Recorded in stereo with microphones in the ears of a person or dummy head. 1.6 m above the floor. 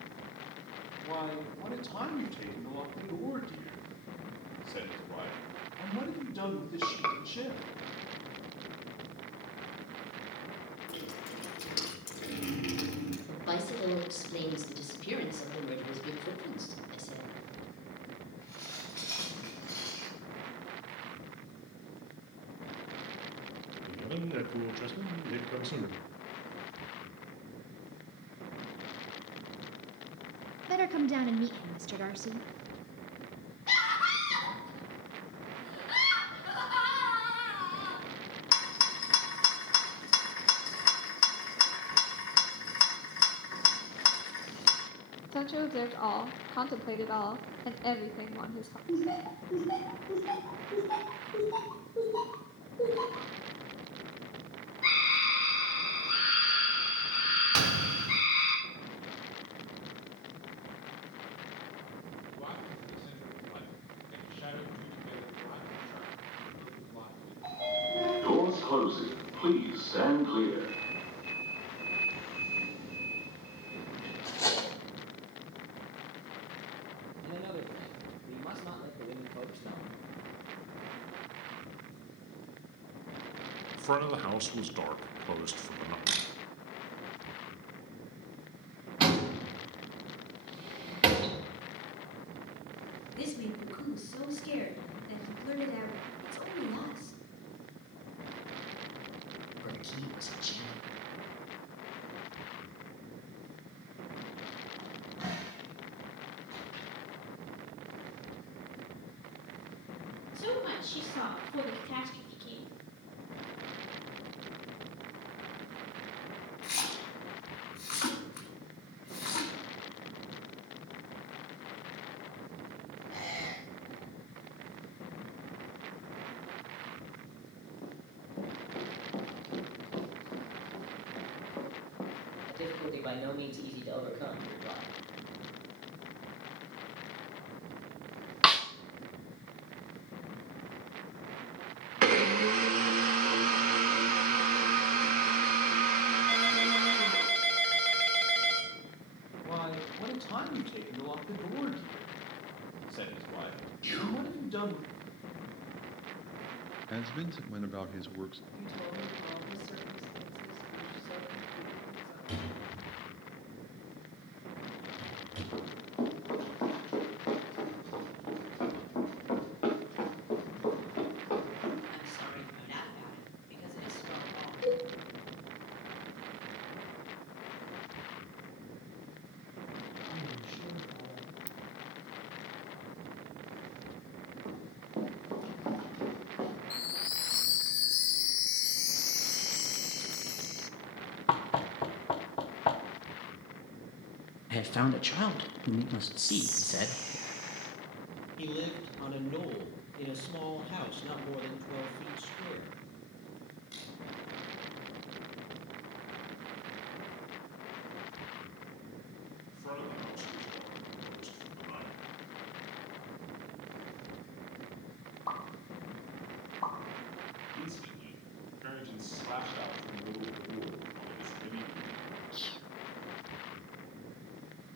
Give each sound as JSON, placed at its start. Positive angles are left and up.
{"t": 1.0, "sound": "a man speaking", "side_deg": 20, "distance_m": 3.5}
{"t": 6.8, "sound": "frying", "side_deg": 10, "distance_m": 2.5}
{"t": 10.9, "sound": "dripping", "side_deg": 65, "distance_m": 5.5}
{"t": 13.3, "sound": "a woman speaking", "side_deg": 55, "distance_m": 4.0}
{"t": 18.4, "sound": "dishes clattering", "side_deg": 20, "distance_m": 3.0}
{"t": 23.8, "sound": "a man speaking", "side_deg": -60, "distance_m": 2.0}
{"t": 30.7, "sound": "a woman speaking", "side_deg": -50, "distance_m": 0.6}
{"t": 33.7, "sound": "a scream", "side_deg": 75, "distance_m": 3.0}
{"t": 38.5, "sound": "a rattle", "side_deg": 80, "distance_m": 1.8}
{"t": 45.3, "sound": "a woman speaking", "side_deg": 30, "distance_m": 0.7}
{"t": 48.9, "sound": "laughter", "side_deg": 20, "distance_m": 3.0}
{"t": 54.8, "sound": "a scream", "side_deg": 70, "distance_m": 4.5}
{"t": 57.5, "sound": "a gunshot", "side_deg": -90, "distance_m": 0.9}
{"t": 62.3, "sound": "a man speaking", "side_deg": 35, "distance_m": 6.5}
{"t": 67.4, "sound": "a sliding door", "side_deg": -5, "distance_m": 6.0}
{"t": 74.2, "sound": "cutlery clinking", "side_deg": 15, "distance_m": 2.5}
{"t": 77.2, "sound": "a man speaking", "side_deg": -40, "distance_m": 1.3}
{"t": 83.8, "sound": "a man speaking", "side_deg": -65, "distance_m": 1.3}
{"t": 86.1, "sound": "a camera shutter", "side_deg": -80, "distance_m": 2.5}
{"t": 89.0, "sound": "a door slam", "side_deg": -30, "distance_m": 3.0}
{"t": 93.2, "sound": "a woman speaking", "side_deg": 75, "distance_m": 4.5}
{"t": 99.6, "sound": "a man speaking", "side_deg": 75, "distance_m": 5.5}
{"t": 104.8, "sound": "a cupboard door", "side_deg": -10, "distance_m": 5.5}
{"t": 110.3, "sound": "a woman speaking", "side_deg": 65, "distance_m": 4.0}
{"t": 116.6, "sound": "a splash", "side_deg": 55, "distance_m": 3.0}
{"t": 123.1, "sound": "a squeak", "side_deg": 40, "distance_m": 8.0}
{"t": 127.8, "sound": "running footsteps", "side_deg": 40, "distance_m": 4.5}
{"t": 132.5, "sound": "a man speaking", "side_deg": -20, "distance_m": 4.0}
{"t": 138.4, "sound": "a snare drum", "side_deg": 5, "distance_m": 0.9}
{"t": 142.0, "sound": "a blender", "side_deg": -40, "distance_m": 1.6}
{"t": 146.3, "sound": "a ringtone", "side_deg": 10, "distance_m": 3.0}
{"t": 149.4, "sound": "a man speaking", "side_deg": 30, "distance_m": 2.5}
{"t": 153.8, "sound": "whispering", "side_deg": 20, "distance_m": 1.8}
{"t": 156.9, "sound": "a man speaking", "side_deg": -5, "distance_m": 0.8}
{"t": 158.5, "sound": "a woman speaking", "side_deg": 50, "distance_m": 4.0}
{"t": 162.3, "sound": "a cupboard door", "side_deg": -35, "distance_m": 6.0}
{"t": 165.5, "sound": "running footsteps", "side_deg": 25, "distance_m": 4.5}
{"t": 171.9, "sound": "a woman speaking", "side_deg": 50, "distance_m": 5.5}
{"t": 174.6, "sound": "a cowbell", "side_deg": 65, "distance_m": 6.0}
{"t": 180.1, "sound": "a man speaking", "side_deg": 30, "distance_m": 4.5}
{"t": 181.5, "sound": "a ringtone", "side_deg": -60, "distance_m": 0.9}
{"t": 184.4, "sound": "running footsteps", "side_deg": -35, "distance_m": 3.5}
{"t": 186.7, "sound": "a chime", "side_deg": 60, "distance_m": 0.9}
{"t": 191.3, "sound": "knocking", "side_deg": 30, "distance_m": 0.8}
{"t": 194.5, "sound": "a man speaking", "side_deg": 50, "distance_m": 0.8}
{"t": 196.2, "sound": "whispering", "side_deg": -30, "distance_m": 3.5}
{"t": 198.4, "sound": "a man speaking", "side_deg": 40, "distance_m": 2.0}
{"t": 203.7, "sound": "a camera shutter", "side_deg": 35, "distance_m": 3.0}
{"t": 209.5, "sound": "a man speaking", "side_deg": 80, "distance_m": 6.0}
{"t": 215.3, "sound": "a pop", "side_deg": 30, "distance_m": 3.0}
{"t": 217.6, "sound": "a man speaking", "side_deg": -40, "distance_m": 5.0}
{"t": 222.3, "sound": "whispering", "side_deg": 0, "distance_m": 1.1}